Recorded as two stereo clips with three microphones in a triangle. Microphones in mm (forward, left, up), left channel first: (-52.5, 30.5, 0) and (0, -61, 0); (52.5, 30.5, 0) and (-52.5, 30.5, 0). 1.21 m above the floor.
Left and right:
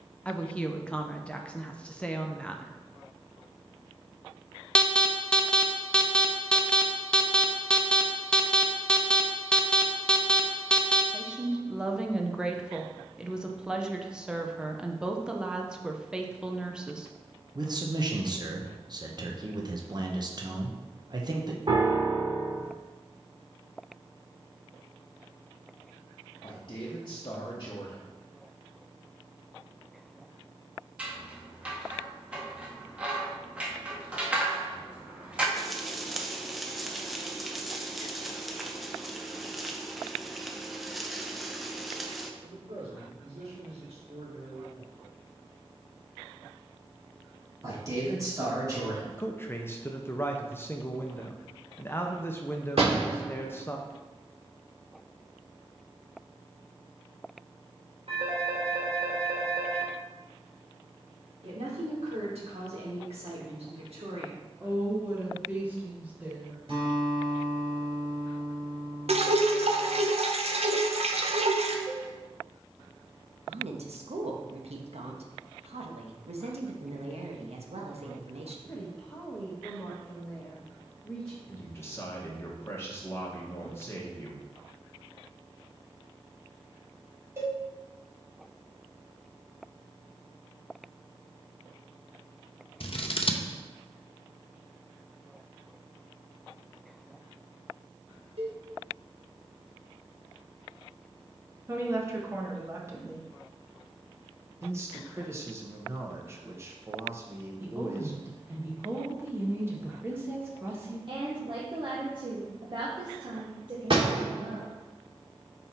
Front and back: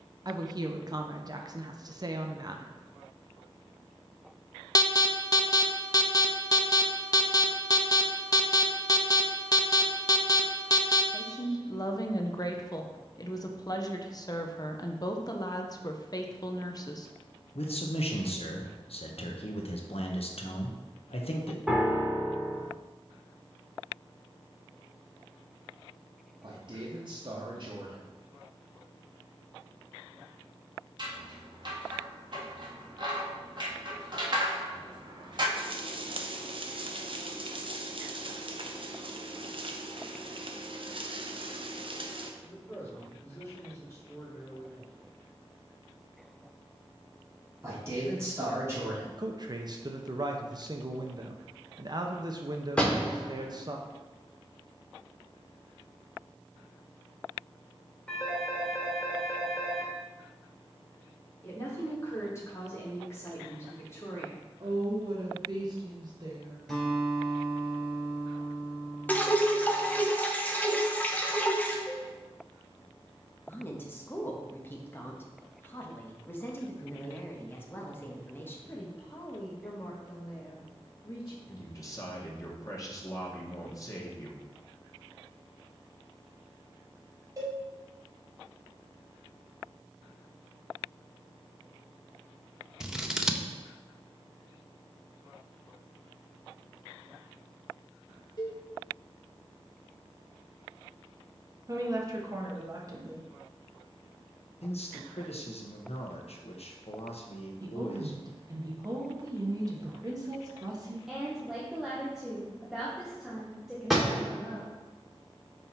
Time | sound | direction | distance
0.2 | a woman speaking | 165° right | 0.6 m
4.8 | an alarm | 45° left | 0.6 m
11.1 | a woman speaking | 20° left | 0.7 m
17.6 | a man speaking | 15° right | 0.8 m
21.7 | a piano | 100° right | 1.7 m
26.4 | a man speaking | 155° left | 0.9 m
31.0 | scissors | 135° right | 1.4 m
35.6 | frying | 150° right | 0.6 m
42.4 | a man speaking | 65° right | 2.5 m
47.6 | a man speaking | 115° right | 2.5 m
49.2 | a man speaking | straight behind | 0.7 m
52.8 | a door slam | 80° right | 2.5 m
58.1 | a phone ringing | 80° right | 3 m
61.4 | a woman speaking | 65° right | 1.9 m
64.6 | a woman speaking | 135° right | 1.7 m
66.7 | a guitar | 90° right | 3 m
69.1 | dripping | 75° right | 0.7 m
71.9 | a cowbell | 50° right | 1.2 m
73.5 | a woman speaking | 70° right | 1.0 m
78.7 | a woman speaking | 55° left | 1.2 m
81.5 | a man speaking | 55° left | 1.2 m
87.4 | a cowbell | 125° right | 1.4 m
92.8 | scissors | 95° left | 0.6 m
98.4 | a cowbell | 45° right | 1.2 m
101.7 | a woman speaking | 125° right | 1.0 m
104.6 | a man speaking | 5° left | 1.1 m
107.6 | a woman speaking | 125° right | 1.4 m
111.1 | a woman speaking | 95° right | 1.0 m
113.9 | a door slam | 90° right | 2.5 m